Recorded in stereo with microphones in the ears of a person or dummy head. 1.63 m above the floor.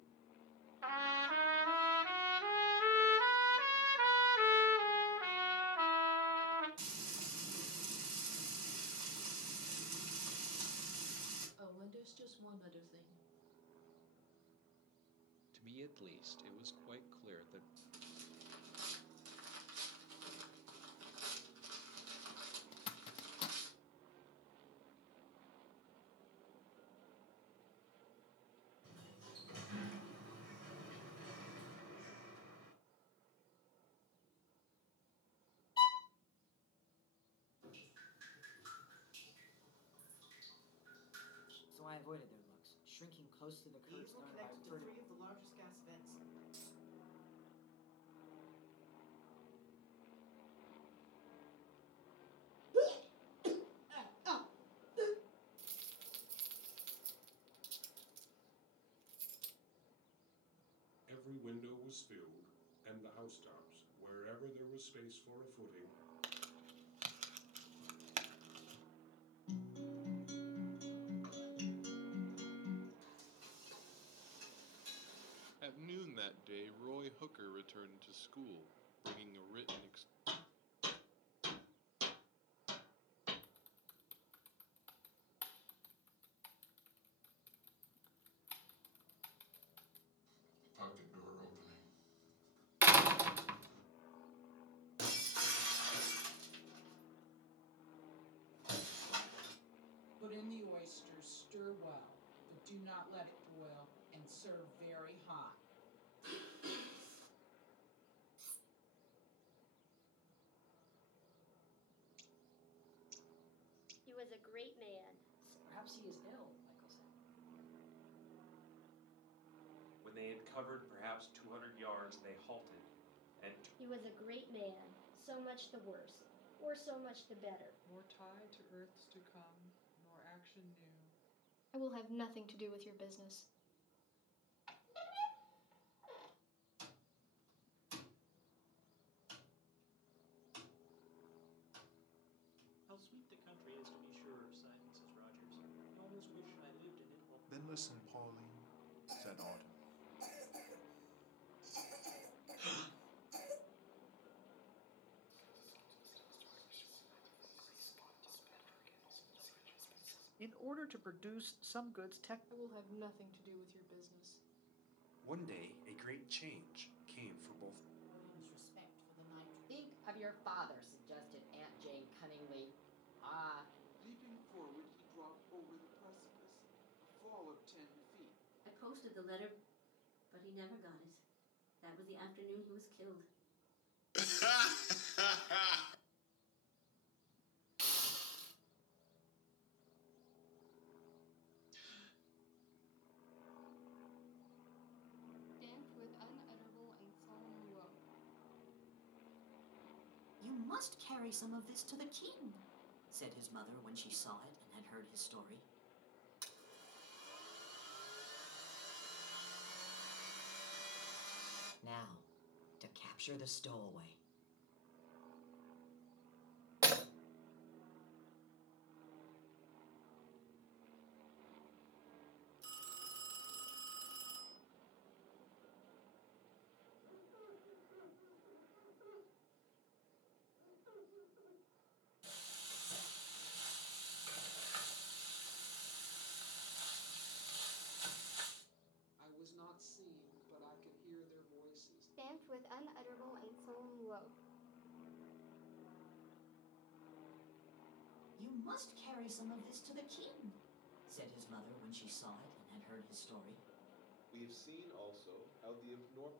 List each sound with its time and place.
0.8 s a trumpet: 15° right (ahead or behind), 1.3 m
6.8 s frying: 90° right, 6.5 m
11.6 s a woman speaking: 75° right (ahead or behind), 1.3 m
15.5 s a man speaking: 40° right (ahead or behind), 0.8 m
17.8 s tearing paper: 85° right, 1.9 m
22.7 s a zipper: 35° left (ahead or behind), 0.7 m
28.8 s a sliding door: 65° right (ahead or behind), 6 m
35.8 s a violin: 25° left (ahead or behind), 0.8 m
37.6 s dripping: 85° right, 3 m
41.7 s a man speaking: 25° left (ahead or behind), 1.5 m
43.9 s a man speaking: 60° right (ahead or behind), 3 m
46.5 s a dropped coin: 75° right (ahead or behind), 4 m
52.7 s a shout: 45° right (ahead or behind), 1.0 m
55.6 s keys jangling: 60° right (ahead or behind), 1.2 m
61.1 s a man speaking: 65° right (ahead or behind), 5 m
66.2 s crumpling: 45° right (ahead or behind), 0.6 m
69.5 s a guitar: 40° right (ahead or behind), 2.5 m
73.0 s frying: 70° right (ahead or behind), 4 m
75.6 s a man speaking: 45° right (ahead or behind), 0.5 m
79.0 s footsteps: 55° right (ahead or behind), 3.5 m; by 83.3 s 70° right (ahead or behind), 5.5 m
83.4 s typing on a keyboard: 15° left (ahead or behind), 1.4 m
90.3 s a sliding door: 85° right, 5.5 m
92.8 s a door slam: 10° right (ahead or behind), 0.7 m
95.0 s breaking glass: 70° right (ahead or behind), 3.5 m
100.2 s a woman speaking: 65° right (ahead or behind), 5 m
106.2 s throat clearing: 80° right, 5 m
108.4 s cutlery clinking: 55° right (ahead or behind), 2 m
112.2 s scissors: 65° right (ahead or behind), 6 m
114.1 s a woman speaking: 10° left (ahead or behind), 1.5 m
115.7 s a man speaking: 25° right (ahead or behind), 3 m
120.0 s a man speaking: 60° right (ahead or behind), 3 m
123.8 s a woman speaking: 25° right (ahead or behind), 1.2 m
127.8 s a woman speaking: 10° left (ahead or behind), 1.9 m
131.7 s a woman speaking: 5° left (ahead or behind), 1.2 m
134.7 s a squeak: centre (ahead or behind), 2 m
136.8 s an alarm clock: 80° right, 5 m
142.9 s a man speaking: 80° right, 2.5 m
147.5 s a man speaking: 75° right (ahead or behind), 1.0 m
149.1 s a cough: 55° right (ahead or behind), 3.5 m
152.6 s a gasp: 85° right, 4.5 m
155.3 s whispering: 15° left (ahead or behind), 1.3 m
160.4 s a man speaking: 10° right (ahead or behind), 0.6 m
162.5 s a woman speaking: 25° right (ahead or behind), 0.6 m
165.2 s a man speaking: 50° right (ahead or behind), 0.7 m
168.1 s a woman speaking: 65° right (ahead or behind), 6 m
169.7 s a woman speaking: 55° right (ahead or behind), 1.0 m
174.0 s a woman speaking: 30° right (ahead or behind), 2.5 m
178.7 s a woman speaking: 75° right (ahead or behind), 2.0 m
184.2 s laughter: 70° left (ahead or behind), 0.7 m
187.8 s a hiss: 40° right (ahead or behind), 2.5 m
191.7 s a gasp: 60° right (ahead or behind), 3 m
195.6 s a woman speaking: 25° left (ahead or behind), 1.5 m
200.4 s a man speaking: 65° right (ahead or behind), 1.4 m
206.4 s a blender: 75° right (ahead or behind), 6 m
211.8 s a man speaking: 65° left (ahead or behind), 0.9 m
216.8 s breaking glass: 15° right (ahead or behind), 1.3 m
222.6 s a phone ringing: 60° right (ahead or behind), 3 m
227.0 s a squeak: 60° right (ahead or behind), 4.5 m
232.2 s frying: 40° right (ahead or behind), 1.6 m
239.2 s a woman speaking: 55° right (ahead or behind), 3 m
242.2 s a woman speaking: 15° right (ahead or behind), 0.6 m
248.4 s a man speaking: 75° right (ahead or behind), 4 m
254.3 s a man speaking: 20° right (ahead or behind), 2.5 m